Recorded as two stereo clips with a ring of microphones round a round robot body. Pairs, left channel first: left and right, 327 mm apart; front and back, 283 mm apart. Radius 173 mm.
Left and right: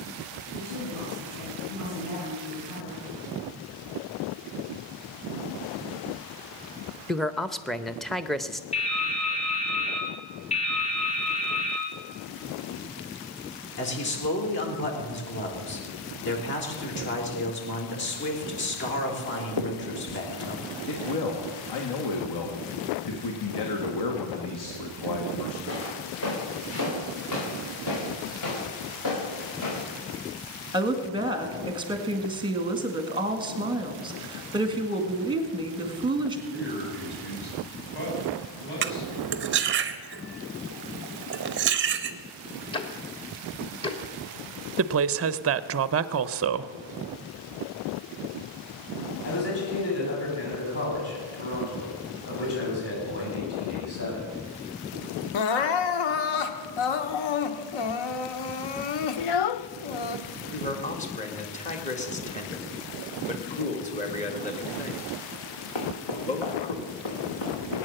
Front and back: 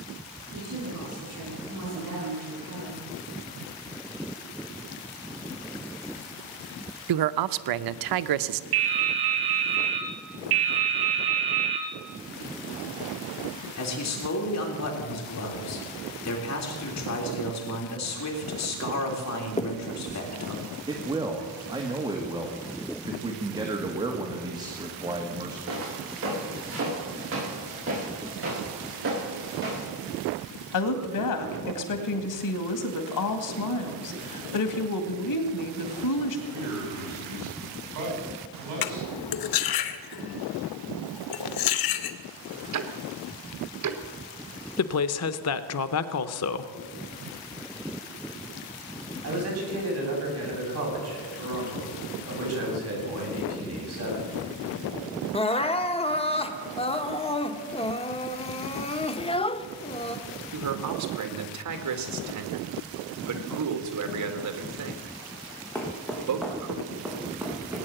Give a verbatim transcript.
To her offspring, a tigress is... As he slowly unbuttoned his gloves, there passed through Trisdale's mind a swift, scarifying retrospectum. It will. I know it will. If we can get her to wear one of these, replied Mercer. I looked back, expecting to see Elizabeth all smiles. But if you will believe me, the foolish... The place has that drawback also. I was educated at Undergraduate College, Toronto, of which I was head boy in eighteen eighty-seven. To her offspring, a tigress is tender, but cruel to every other living thing. Both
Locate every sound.
0.5 s a woman speaking: 140° left, 9.5 m
7.1 s a man speaking: straight behind, 0.6 m
8.7 s dripping: straight behind, 3.5 m
13.8 s a man speaking: 30° left, 3.5 m
19.6 s a finger snap: 65° left, 1.6 m
20.9 s a man speaking: 105° left, 2 m
25.7 s footsteps: 140° left, 7.5 m; by 29.8 s 130° left, 11.5 m
30.7 s a woman speaking: 15° right, 2.0 m
36.5 s a man speaking: 150° left, 7.5 m
38.8 s cutlery clinking: 30° right, 0.7 m
42.7 s ticking: 165° left, 1.5 m
44.8 s a woman speaking: 40° right, 0.6 m
49.2 s a man speaking: 140° left, 8.5 m
55.3 s crying: 70° left, 1.1 m
59.2 s a child speaking: 75° left, 0.7 m
60.5 s a man speaking: 160° left, 2.0 m
65.8 s footsteps: 85° left, 4.5 m; by 67.9 s 100° left, 5 m